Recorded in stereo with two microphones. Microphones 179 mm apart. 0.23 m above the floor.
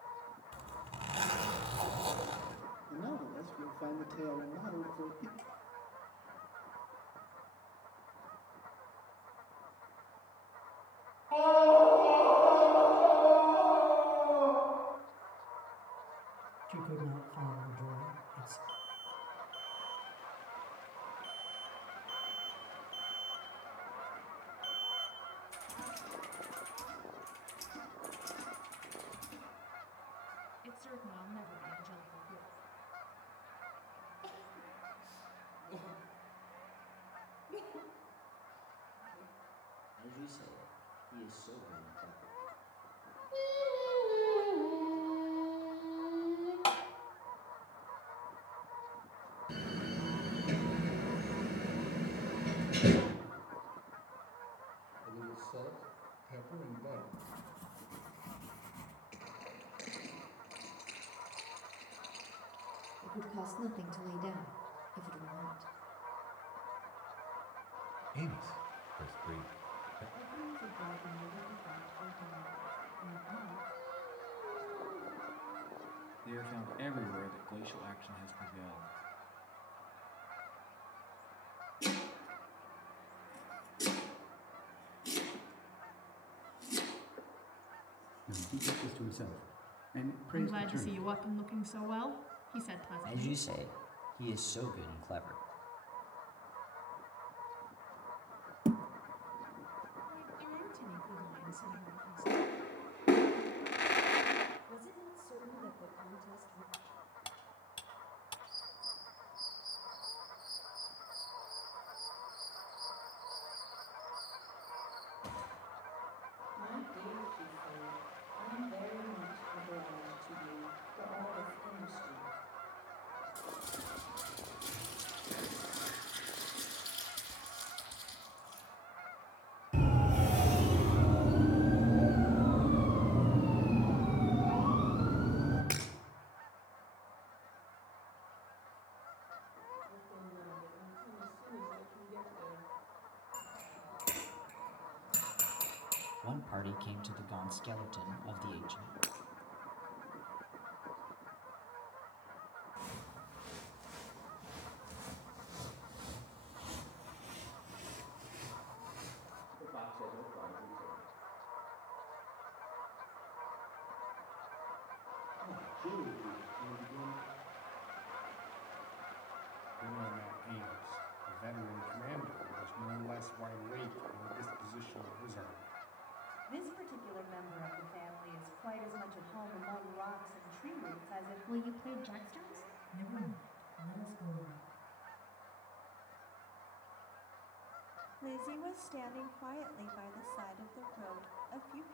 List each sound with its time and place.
0.5 s a zipper: 35° right (ahead or behind), 1.7 m
2.9 s a man speaking: 45° left (ahead or behind), 3.5 m
5.4 s dripping: 50° right (ahead or behind), 4.5 m
11.3 s a scream: 15° left (ahead or behind), 0.9 m
16.7 s a man speaking: 50° right (ahead or behind), 2.0 m
18.7 s an alarm: 60° left (ahead or behind), 1.9 m
25.5 s typing on a keyboard: 15° left (ahead or behind), 5 m
30.6 s a woman speaking: 5° left (ahead or behind), 1.3 m
34.2 s crying: 15° left (ahead or behind), 4.5 m
40.0 s a man speaking: 60° left (ahead or behind), 3 m
43.3 s singing: 25° left (ahead or behind), 8.5 m
46.6 s tapping: 35° left (ahead or behind), 1.2 m
49.5 s a door slam: 65° right (ahead or behind), 2 m
55.0 s a man speaking: 60° right (ahead or behind), 3.5 m
57.1 s writing: 20° left (ahead or behind), 2.5 m
59.1 s crushing: 5° right (ahead or behind), 6.5 m
63.0 s a woman speaking: 5° right (ahead or behind), 5.5 m
68.1 s a man speaking: 20° left (ahead or behind), 1.0 m
70.2 s a woman speaking: 25° left (ahead or behind), 1.3 m
73.7 s singing: 25° right (ahead or behind), 4 m
76.2 s a man speaking: 10° left (ahead or behind), 1.4 m
81.8 s chopping: 20° left (ahead or behind), 3 m
88.3 s a man speaking: 30° left (ahead or behind), 2 m
90.3 s a woman speaking: centre (ahead or behind), 1.1 m
93.0 s a man speaking: 15° left (ahead or behind), 1.0 m
98.7 s a thud: 50° right (ahead or behind), 0.6 m
100.1 s a woman speaking: 55° right (ahead or behind), 2.5 m
102.2 s a pop: 80° left, 0.7 m
104.7 s a woman speaking: 15° left (ahead or behind), 6 m
106.7 s cutlery clinking: 30° left (ahead or behind), 0.9 m
108.5 s a bird: 20° left (ahead or behind), 4 m
115.2 s a gunshot: 15° left (ahead or behind), 4.5 m
116.6 s a woman speaking: 15° right (ahead or behind), 8 m
123.3 s crumpling: 20° left (ahead or behind), 7 m
129.7 s a siren: 45° right (ahead or behind), 5 m; by 135.6 s centre (ahead or behind), 11.5 m
135.7 s breaking glass: 50° right (ahead or behind), 4.5 m
139.9 s a woman speaking: 55° right (ahead or behind), 4 m
143.3 s a bicycle bell: 20° left (ahead or behind), 6 m
146.2 s a man speaking: 30° right (ahead or behind), 1.2 m
149.0 s breaking glass: 10° left (ahead or behind), 0.5 m
152.8 s footsteps: 10° left (ahead or behind), 3 m; by 159.4 s 60° right (ahead or behind), 3.5 m
159.5 s a man speaking: 15° left (ahead or behind), 9 m
165.4 s a man speaking: 20° right (ahead or behind), 6.5 m
169.8 s a man speaking: 10° left (ahead or behind), 1.7 m
176.5 s a woman speaking: 5° left (ahead or behind), 1.6 m
181.5 s a woman speaking: 10° left (ahead or behind), 1.9 m
182.9 s a woman speaking: 65° left (ahead or behind), 3 m
188.2 s a woman speaking: 20° left (ahead or behind), 1.4 m